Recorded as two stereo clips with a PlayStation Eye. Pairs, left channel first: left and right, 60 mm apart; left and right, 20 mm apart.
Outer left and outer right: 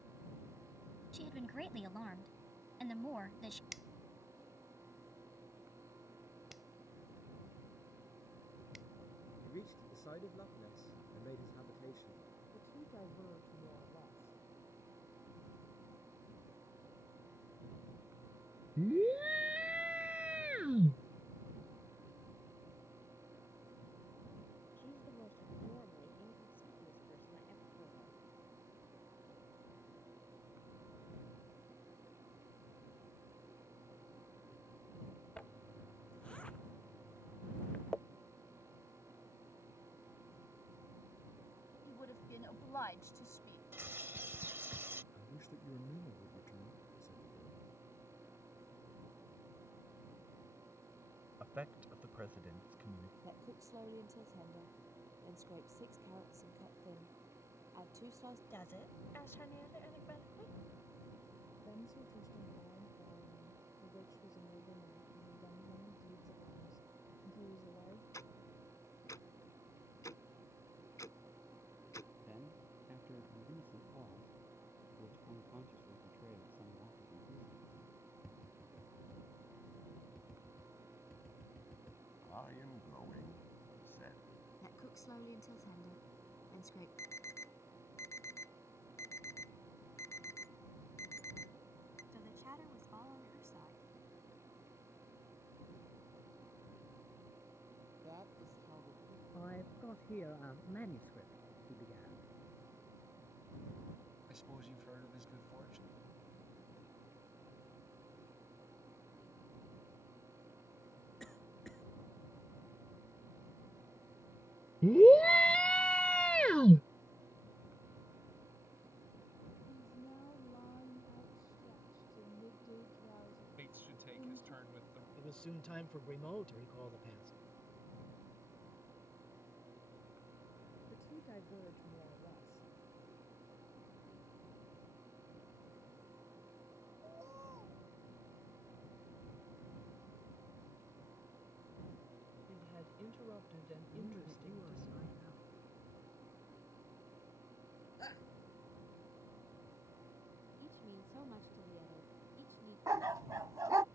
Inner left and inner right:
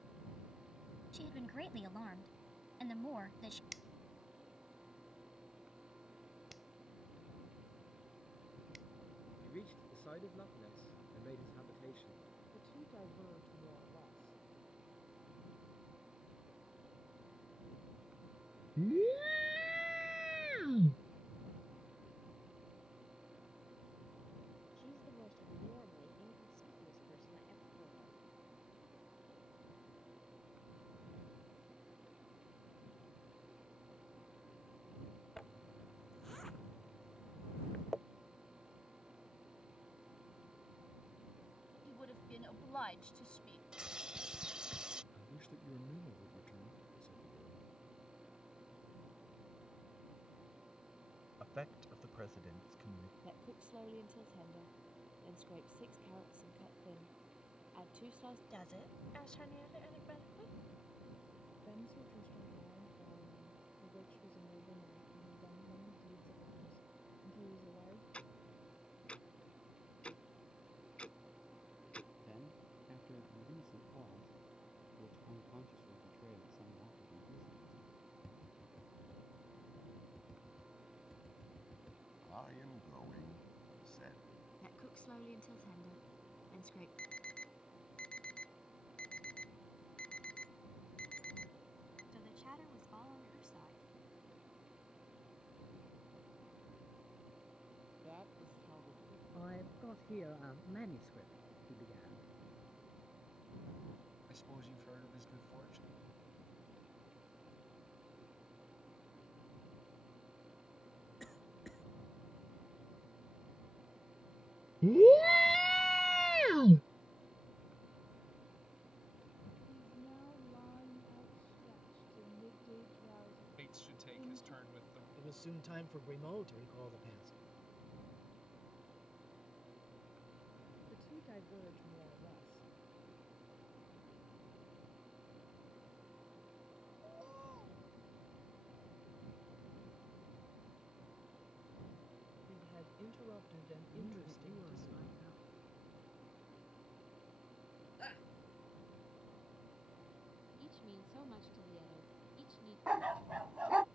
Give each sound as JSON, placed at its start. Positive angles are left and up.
{"t": 1.1, "sound": "a woman speaking", "side_deg": 0}
{"t": 3.7, "sound": "a finger snap", "side_deg": -5}
{"t": 9.4, "sound": "a man speaking", "side_deg": 75}
{"t": 12.5, "sound": "a woman speaking", "side_deg": 45}
{"t": 18.8, "sound": "a scream", "side_deg": -20}
{"t": 24.8, "sound": "a woman speaking", "side_deg": 35}
{"t": 35.4, "sound": "a zipper", "side_deg": 20}
{"t": 41.9, "sound": "a woman speaking", "side_deg": 55}
{"t": 43.7, "sound": "a bird", "side_deg": -45}
{"t": 45.1, "sound": "a man speaking", "side_deg": 55}
{"t": 51.4, "sound": "a man speaking", "side_deg": -25}
{"t": 53.2, "sound": "a woman speaking", "side_deg": -65}
{"t": 58.5, "sound": "a woman speaking", "side_deg": 45}
{"t": 61.6, "sound": "a woman speaking", "side_deg": 75}
{"t": 68.1, "sound": "ticking", "side_deg": 70}
{"t": 72.2, "sound": "a man speaking", "side_deg": -30}
{"t": 78.2, "sound": "tapping", "side_deg": 5}
{"t": 82.2, "sound": "a man speaking", "side_deg": 40}
{"t": 84.6, "sound": "a woman speaking", "side_deg": 70}
{"t": 87.0, "sound": "an alarm", "side_deg": 55}
{"t": 92.1, "sound": "a woman speaking", "side_deg": -50}
{"t": 98.0, "sound": "a woman speaking", "side_deg": -75}
{"t": 99.3, "sound": "a man speaking", "side_deg": 30}
{"t": 104.3, "sound": "a man speaking", "side_deg": -10}
{"t": 111.2, "sound": "a cough", "side_deg": 5}
{"t": 114.8, "sound": "a scream", "side_deg": 20}
{"t": 119.7, "sound": "a woman speaking", "side_deg": 80}
{"t": 123.6, "sound": "a man speaking", "side_deg": -35}
{"t": 125.2, "sound": "a man speaking", "side_deg": 15}
{"t": 130.9, "sound": "a woman speaking", "side_deg": 50}
{"t": 137.0, "sound": "a bird", "side_deg": -60}
{"t": 142.5, "sound": "a woman speaking", "side_deg": -20}
{"t": 143.9, "sound": "a man speaking", "side_deg": -25}
{"t": 148.0, "sound": "a shout", "side_deg": 80}
{"t": 150.6, "sound": "a woman speaking", "side_deg": -45}
{"t": 152.9, "sound": "a dog barking", "side_deg": -70}